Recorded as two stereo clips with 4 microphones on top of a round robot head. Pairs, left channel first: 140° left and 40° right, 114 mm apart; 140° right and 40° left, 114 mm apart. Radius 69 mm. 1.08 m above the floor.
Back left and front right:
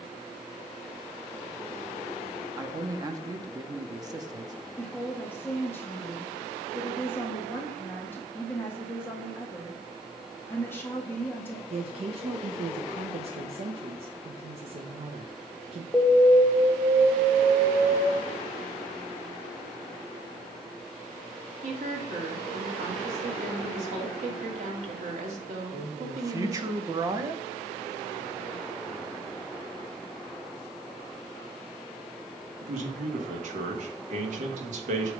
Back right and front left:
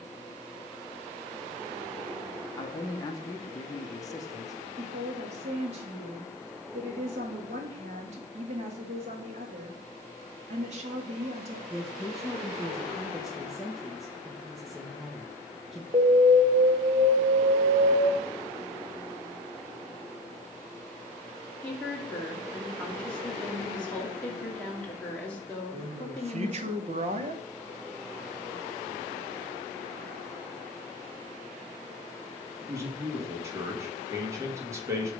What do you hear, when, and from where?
2.6 s a man speaking: 85° right, 0.9 m
4.8 s a woman speaking: 70° left, 1.7 m
11.7 s a woman speaking: 50° right, 0.9 m
15.9 s an alarm: 70° left, 0.9 m
21.6 s a woman speaking: 60° right, 2.0 m
25.7 s a man speaking: 20° left, 0.9 m
32.6 s a man speaking: 25° right, 1.6 m